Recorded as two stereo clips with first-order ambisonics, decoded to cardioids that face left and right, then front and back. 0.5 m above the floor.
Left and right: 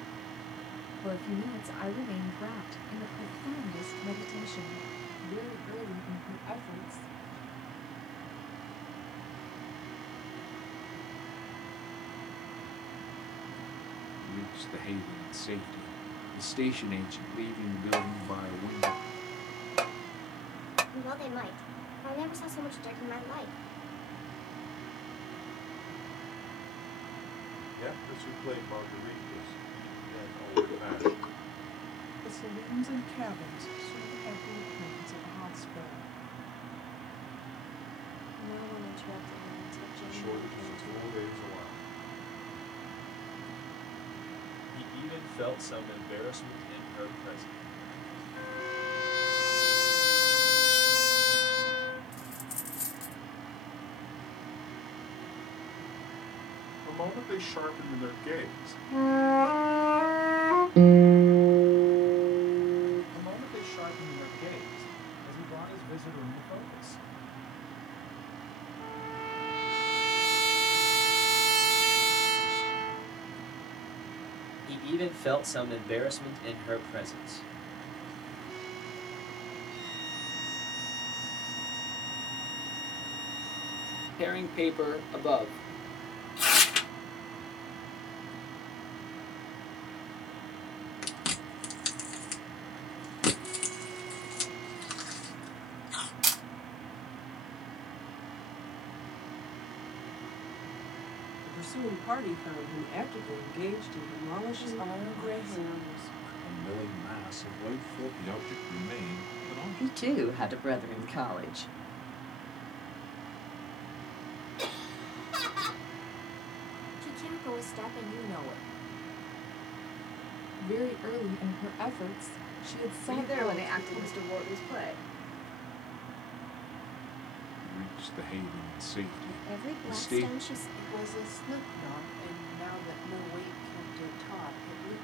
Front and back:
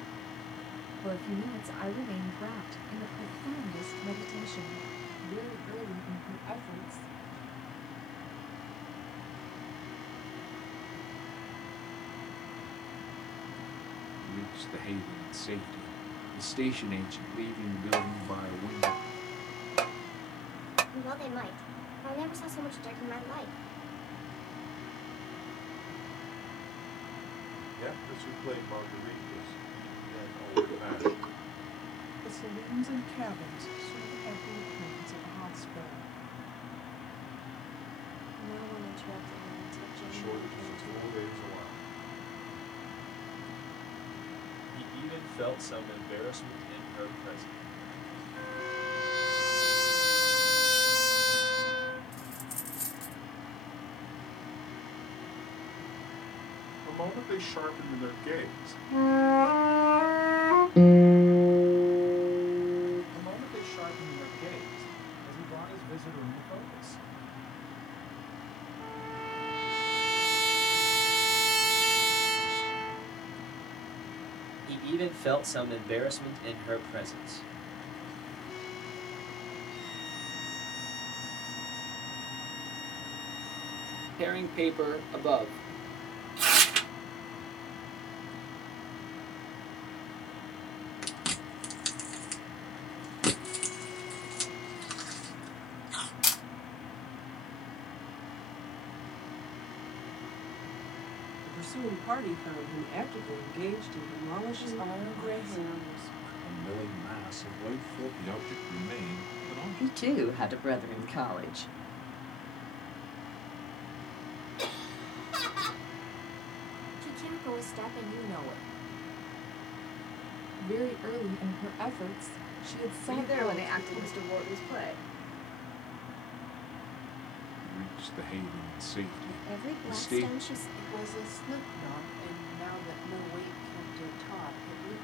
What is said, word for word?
For a few minutes I remained wrapped in the profoundest meditation, very early in her efforts. Reached the haven in safety, the station agent leaving the building by a window. Well, they might. I never saw so much dirt in my life. Yeah, but you play margaritas and old fashioned. The saloons and cabins soon have the appearance of a hot spring. No one interrupted me until Jane shortages of four days a while. He even felt some embarrassment in her presence. The moment they sharpened their gaze, the moment they sharpened their gaze, as he brought his visitor into focus. He even felt some embarrassment in her presence. Tearing paper above. The pursuing party found him actively engaged in demolishes iron gray hairs. A milling mass of white filth, the object remained, but on. He too had a brother in college. She can't go a step and you know it. Very early in her efforts, she had sat Were you there when they acted Mister Wharton's play? Reached the haven in safety. Every blackstone she... It was a slip knot, and now that no weight kept it taut, it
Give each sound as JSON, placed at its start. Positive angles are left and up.
{"t": 1.0, "sound": "a woman speaking", "azimuth_deg": 85, "distance_m": 0.7}
{"t": 5.2, "sound": "a woman speaking", "azimuth_deg": 55, "distance_m": 1.5}
{"t": 14.2, "sound": "a man speaking", "azimuth_deg": 70, "distance_m": 0.8}
{"t": 17.9, "sound": "tapping", "azimuth_deg": -145, "distance_m": 0.5}
{"t": 20.9, "sound": "a woman speaking", "azimuth_deg": 65, "distance_m": 1.7}
{"t": 27.7, "sound": "a man speaking", "azimuth_deg": 30, "distance_m": 2.0}
{"t": 30.6, "sound": "a rattle", "azimuth_deg": 130, "distance_m": 0.7}
{"t": 32.2, "sound": "a woman speaking", "azimuth_deg": -65, "distance_m": 0.6}
{"t": 38.4, "sound": "a woman speaking", "azimuth_deg": 80, "distance_m": 1.0}
{"t": 40.0, "sound": "a man speaking", "azimuth_deg": 40, "distance_m": 1.9}
{"t": 44.7, "sound": "a man speaking", "azimuth_deg": 50, "distance_m": 2.0}
{"t": 48.4, "sound": "a trumpet", "azimuth_deg": 70, "distance_m": 0.7}
{"t": 52.1, "sound": "a dropped coin", "azimuth_deg": 55, "distance_m": 1.7}
{"t": 56.9, "sound": "a man speaking", "azimuth_deg": 20, "distance_m": 1.5}
{"t": 58.9, "sound": "a flute", "azimuth_deg": 10, "distance_m": 0.8}
{"t": 60.8, "sound": "a guitar", "azimuth_deg": -80, "distance_m": 0.5}
{"t": 63.1, "sound": "a man speaking", "azimuth_deg": 60, "distance_m": 1.8}
{"t": 68.8, "sound": "a trumpet", "azimuth_deg": -105, "distance_m": 0.8}
{"t": 74.7, "sound": "a man speaking", "azimuth_deg": -165, "distance_m": 1.0}
{"t": 79.7, "sound": "a violin", "azimuth_deg": -65, "distance_m": 0.8}
{"t": 84.2, "sound": "tearing paper", "azimuth_deg": 140, "distance_m": 0.6}
{"t": 91.0, "sound": "chewing", "azimuth_deg": 55, "distance_m": 1.1}
{"t": 96.2, "sound": "a camera shutter", "azimuth_deg": -30, "distance_m": 1.2}
{"t": 101.5, "sound": "a woman speaking", "azimuth_deg": 140, "distance_m": 1.1}
{"t": 104.6, "sound": "a woman speaking", "azimuth_deg": -170, "distance_m": 1.1}
{"t": 106.4, "sound": "a man speaking", "azimuth_deg": 45, "distance_m": 1.2}
{"t": 108.2, "sound": "a man speaking", "azimuth_deg": -115, "distance_m": 0.7}
{"t": 109.8, "sound": "a woman speaking", "azimuth_deg": 5, "distance_m": 0.7}
{"t": 114.6, "sound": "laughter", "azimuth_deg": 0, "distance_m": 1.3}
{"t": 117.0, "sound": "a woman speaking", "azimuth_deg": -170, "distance_m": 0.7}
{"t": 120.6, "sound": "a woman speaking", "azimuth_deg": 95, "distance_m": 0.7}
{"t": 123.1, "sound": "a woman speaking", "azimuth_deg": -10, "distance_m": 1.1}
{"t": 127.6, "sound": "a man speaking", "azimuth_deg": 30, "distance_m": 0.8}
{"t": 129.3, "sound": "a woman speaking", "azimuth_deg": -10, "distance_m": 0.7}
{"t": 130.8, "sound": "a woman speaking", "azimuth_deg": 30, "distance_m": 1.7}